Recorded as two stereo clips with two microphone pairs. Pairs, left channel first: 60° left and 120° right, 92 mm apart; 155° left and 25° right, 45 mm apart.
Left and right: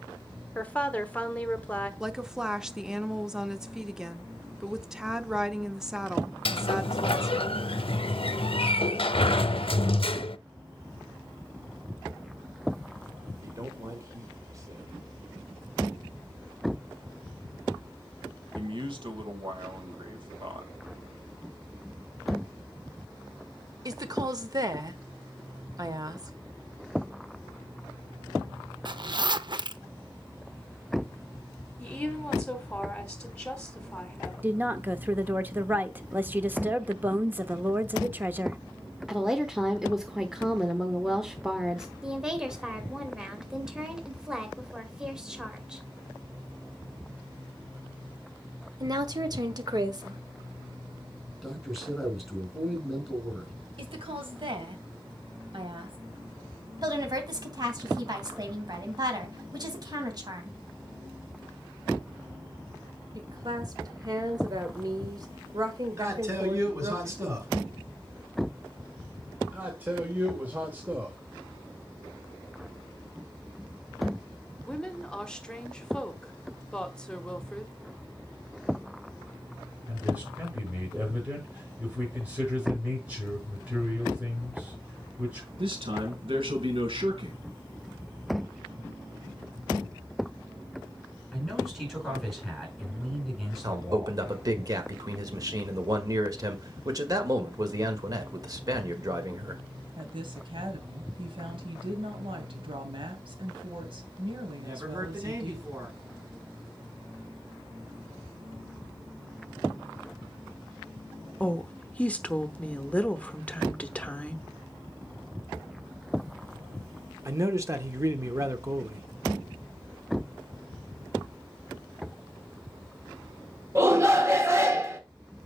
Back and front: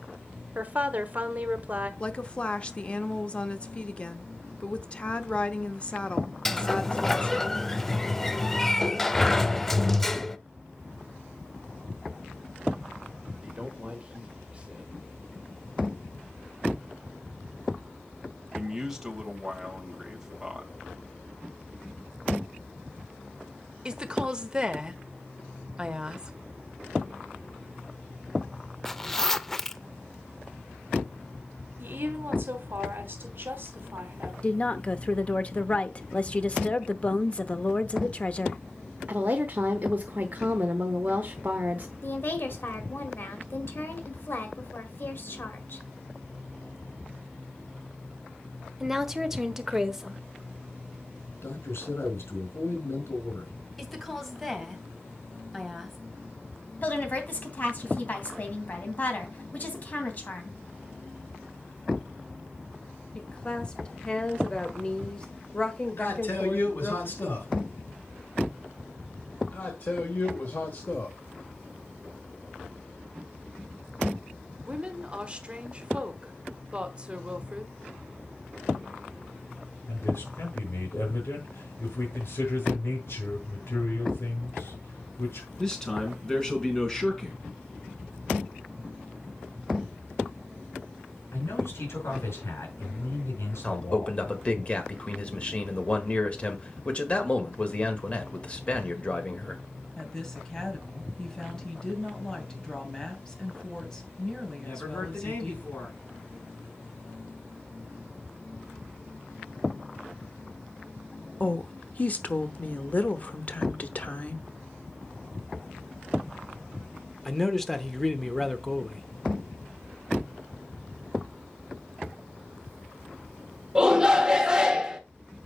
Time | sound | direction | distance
0.6 | a woman speaking | 5° right | 1.1 m
2.0 | a woman speaking | 165° left | 0.7 m
6.5 | a sliding door | 75° left | 0.5 m
13.4 | a man speaking | 80° right | 2 m
18.5 | a man speaking | 110° right | 2 m
23.9 | a woman speaking | 90° right | 1.2 m
28.9 | a zipper | 125° right | 0.5 m
31.8 | a woman speaking | 10° right | 1.7 m
34.4 | a woman speaking | 170° right | 0.8 m
39.1 | a woman speaking | 35° right | 1.0 m
42.0 | a woman speaking | 160° left | 2 m
48.8 | a woman speaking | 105° right | 1.3 m
51.4 | a man speaking | 155° left | 4 m
53.8 | a woman speaking | 115° right | 2 m
56.8 | a woman speaking | 160° right | 2.5 m
63.1 | a woman speaking | 145° right | 1.6 m
66.0 | a man speaking | 175° right | 7 m
69.5 | a man speaking | straight behind | 1.6 m
74.6 | a woman speaking | 10° right | 1.3 m
79.9 | a man speaking | 170° left | 6 m
85.6 | a man speaking | 130° right | 3.5 m
91.3 | a man speaking | 155° left | 5.5 m
93.6 | a man speaking | 150° right | 1.8 m
100.0 | a woman speaking | 130° right | 3 m
104.6 | a man speaking | 170° right | 5 m
111.4 | a woman speaking | 130° left | 1.0 m
117.2 | a man speaking | 130° right | 0.9 m
123.8 | a shout | 85° right | 1.6 m